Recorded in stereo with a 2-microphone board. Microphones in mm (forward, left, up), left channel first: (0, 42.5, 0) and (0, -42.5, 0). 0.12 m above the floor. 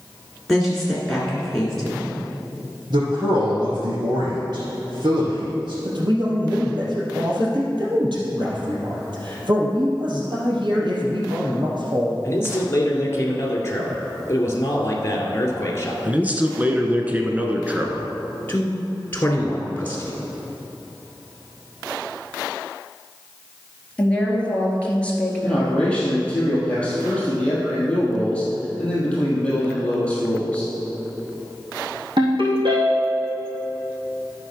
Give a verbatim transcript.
Then she stepped back and faced him. The Pearl of the Orient, Philippines. But we all know better off if they don't, Ralph remarked. For we must die here if we are not whole. An instant later there came another tremor, but it was not like that an earthquake shock. An instant later there came another tremor. two twenty-one, President. And therewithal the king spake. Inauguration and Tyrael passed first in the upper and middle roles, and then between the middle and lowest roles.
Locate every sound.
0.5 s a woman speaking: 5° left (ahead or behind), 1.6 m
2.9 s a man speaking: 55° right (ahead or behind), 3 m
5.8 s a man speaking: 65° right (ahead or behind), 3 m
12.2 s a man speaking: 30° left (ahead or behind), 1.9 m
16.0 s a man speaking: 20° right (ahead or behind), 1.1 m
18.5 s a man speaking: 20° left (ahead or behind), 1.4 m
24.0 s a woman speaking: 15° left (ahead or behind), 2.5 m
25.4 s a man speaking: 15° left (ahead or behind), 3 m
32.2 s a ringtone: 75° right (ahead or behind), 3.5 m